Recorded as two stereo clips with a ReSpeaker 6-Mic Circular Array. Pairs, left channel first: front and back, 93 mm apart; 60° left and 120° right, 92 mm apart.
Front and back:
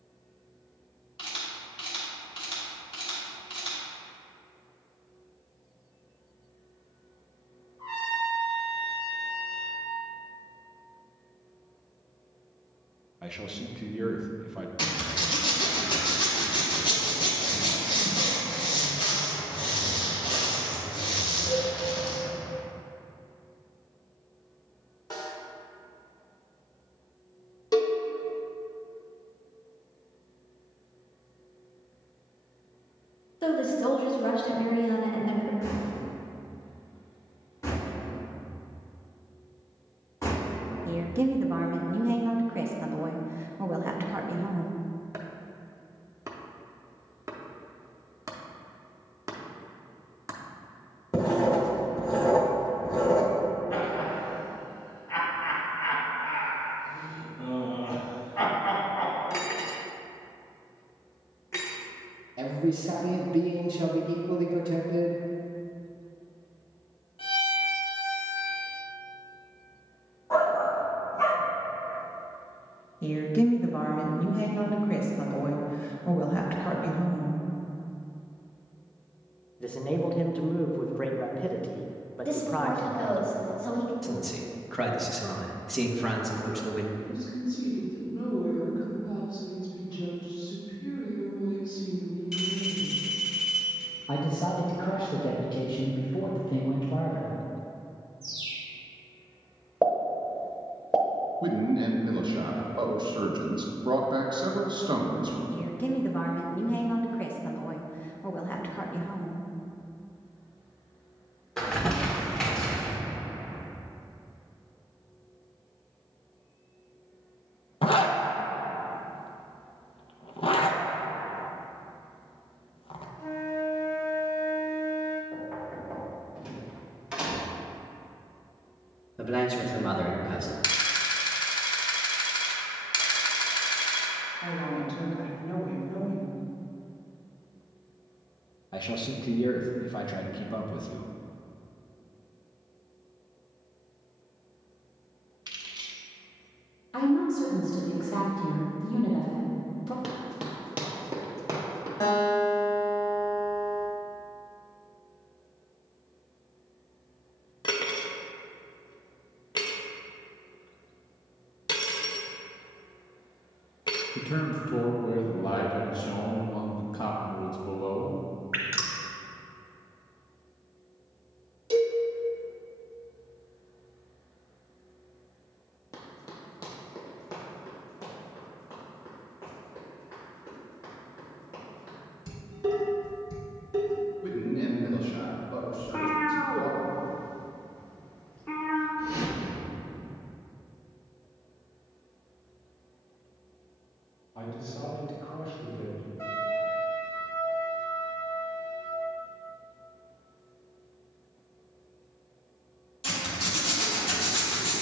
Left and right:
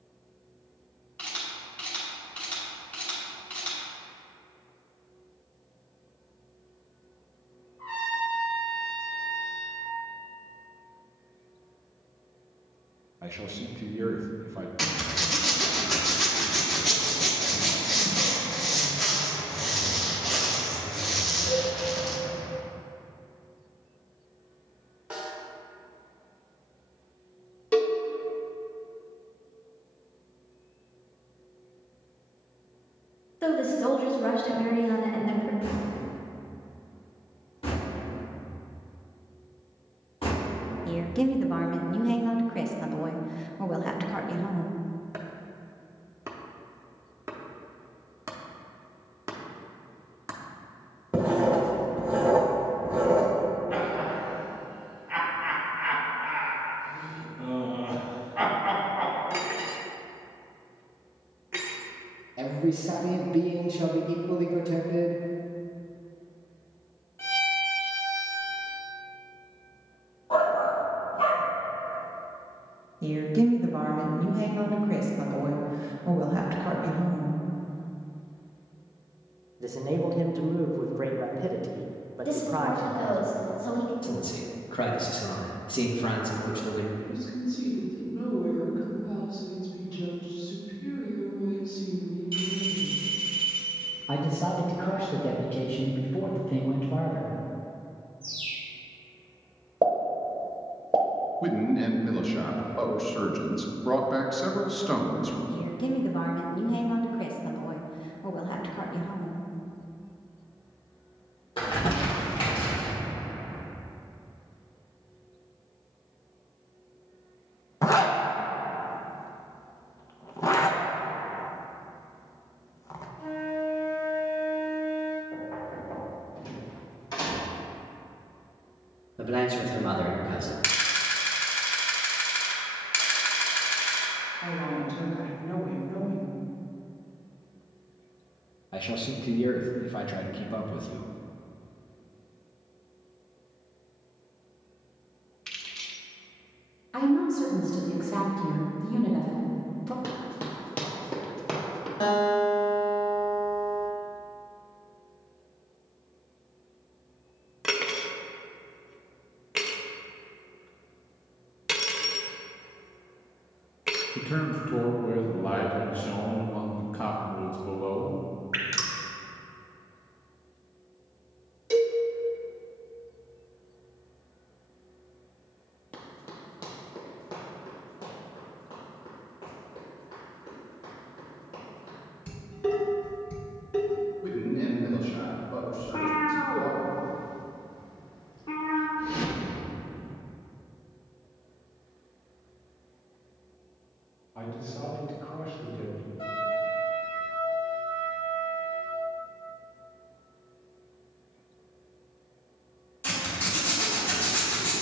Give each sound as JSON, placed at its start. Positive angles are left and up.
{"t": 1.2, "sound": "a camera shutter", "azimuth_deg": -10, "distance_m": 1.5}
{"t": 7.8, "sound": "a trumpet", "azimuth_deg": -10, "distance_m": 2.0}
{"t": 13.2, "sound": "a man speaking", "azimuth_deg": -105, "distance_m": 0.5}
{"t": 14.8, "sound": "a zipper", "azimuth_deg": -30, "distance_m": 1.0}
{"t": 21.5, "sound": "a cowbell", "azimuth_deg": 95, "distance_m": 1.1}
{"t": 25.1, "sound": "a snare drum", "azimuth_deg": -45, "distance_m": 1.3}
{"t": 27.7, "sound": "a cowbell", "azimuth_deg": -10, "distance_m": 0.6}
{"t": 33.4, "sound": "a woman speaking", "azimuth_deg": -10, "distance_m": 1.0}
{"t": 35.6, "sound": "knocking", "azimuth_deg": 55, "distance_m": 1.3}
{"t": 40.9, "sound": "a woman speaking", "azimuth_deg": 145, "distance_m": 0.6}
{"t": 45.1, "sound": "chopping", "azimuth_deg": -155, "distance_m": 0.6}
{"t": 51.1, "sound": "writing", "azimuth_deg": -45, "distance_m": 1.2}
{"t": 53.7, "sound": "laughter", "azimuth_deg": -50, "distance_m": 1.9}
{"t": 59.3, "sound": "cutlery clinking", "azimuth_deg": -55, "distance_m": 0.8}
{"t": 62.4, "sound": "a man speaking", "azimuth_deg": -160, "distance_m": 0.5}
{"t": 67.2, "sound": "a violin", "azimuth_deg": 0, "distance_m": 0.9}
{"t": 70.3, "sound": "a shout", "azimuth_deg": 55, "distance_m": 0.6}
{"t": 73.0, "sound": "a woman speaking", "azimuth_deg": -65, "distance_m": 1.0}
{"t": 79.6, "sound": "a man speaking", "azimuth_deg": -75, "distance_m": 0.6}
{"t": 82.2, "sound": "a woman speaking", "azimuth_deg": 75, "distance_m": 1.6}
{"t": 84.0, "sound": "a man speaking", "azimuth_deg": 90, "distance_m": 0.9}
{"t": 87.0, "sound": "a woman speaking", "azimuth_deg": 30, "distance_m": 1.4}
{"t": 92.3, "sound": "a bell", "azimuth_deg": -95, "distance_m": 0.8}
{"t": 94.1, "sound": "a man speaking", "azimuth_deg": 0, "distance_m": 0.6}
{"t": 98.2, "sound": "a bird", "azimuth_deg": -10, "distance_m": 1.3}
{"t": 99.8, "sound": "a pop", "azimuth_deg": -100, "distance_m": 0.7}
{"t": 101.4, "sound": "a man speaking", "azimuth_deg": 150, "distance_m": 0.7}
{"t": 105.5, "sound": "a woman speaking", "azimuth_deg": 65, "distance_m": 0.7}
{"t": 111.6, "sound": "crumpling", "azimuth_deg": 85, "distance_m": 1.5}
{"t": 117.8, "sound": "a zipper", "azimuth_deg": 5, "distance_m": 0.5}
{"t": 123.2, "sound": "a flute", "azimuth_deg": 20, "distance_m": 0.7}
{"t": 125.3, "sound": "knocking", "azimuth_deg": 100, "distance_m": 1.3}
{"t": 129.2, "sound": "a man speaking", "azimuth_deg": -85, "distance_m": 0.7}
{"t": 130.6, "sound": "a camera shutter", "azimuth_deg": 0, "distance_m": 0.8}
{"t": 134.4, "sound": "a woman speaking", "azimuth_deg": 0, "distance_m": 1.3}
{"t": 138.7, "sound": "a man speaking", "azimuth_deg": 35, "distance_m": 0.6}
{"t": 145.5, "sound": "keys jangling", "azimuth_deg": 145, "distance_m": 0.6}
{"t": 146.9, "sound": "a woman speaking", "azimuth_deg": -20, "distance_m": 1.7}
{"t": 150.0, "sound": "running footsteps", "azimuth_deg": 90, "distance_m": 1.3}
{"t": 152.0, "sound": "a guitar", "azimuth_deg": 45, "distance_m": 1.7}
{"t": 157.6, "sound": "cutlery clinking", "azimuth_deg": -35, "distance_m": 0.5}
{"t": 164.2, "sound": "a man speaking", "azimuth_deg": -5, "distance_m": 0.6}
{"t": 168.5, "sound": "dripping", "azimuth_deg": -135, "distance_m": 0.9}
{"t": 171.7, "sound": "a cowbell", "azimuth_deg": 180, "distance_m": 1.3}
{"t": 175.9, "sound": "running footsteps", "azimuth_deg": 0, "distance_m": 1.2}
{"t": 182.3, "sound": "dishes clattering", "azimuth_deg": 135, "distance_m": 1.6}
{"t": 184.2, "sound": "a man speaking", "azimuth_deg": 15, "distance_m": 1.9}
{"t": 185.8, "sound": "a cat meowing", "azimuth_deg": 70, "distance_m": 0.8}
{"t": 189.0, "sound": "a whoosh", "azimuth_deg": 125, "distance_m": 1.3}
{"t": 194.3, "sound": "a man speaking", "azimuth_deg": -10, "distance_m": 2.0}
{"t": 196.2, "sound": "a trumpet", "azimuth_deg": 55, "distance_m": 1.8}
{"t": 203.0, "sound": "a zipper", "azimuth_deg": -10, "distance_m": 1.4}